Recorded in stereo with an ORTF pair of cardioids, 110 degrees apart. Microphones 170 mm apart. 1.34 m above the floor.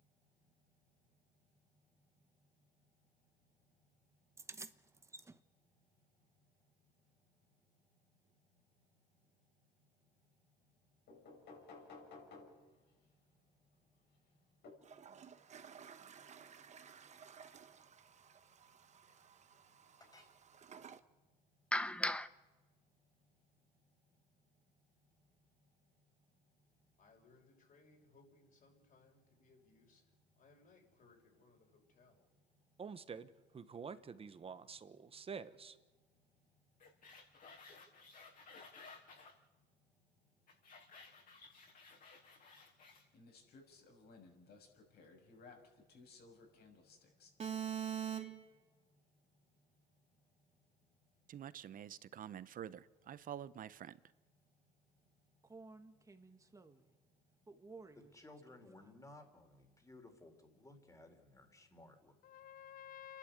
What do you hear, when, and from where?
4.4 s keys jangling: 15° right, 0.8 m
11.1 s knocking: 65° left, 6.5 m
14.8 s a toilet flushing: 40° right, 1.1 m
20.0 s a clink: 20° left, 4.5 m
21.7 s a clap: 5° left, 0.7 m
27.0 s a man speaking: 50° left, 6.5 m
32.8 s a man speaking: 35° right, 1.2 m
36.8 s a squeak: 50° left, 5 m
43.1 s a man speaking: 60° left, 6.5 m
47.4 s an alarm: 35° right, 3.5 m
51.3 s a man speaking: 50° right, 0.9 m
55.4 s a woman speaking: 20° right, 2 m
58.0 s a man speaking: 15° left, 4 m
62.2 s a trumpet: 50° left, 0.5 m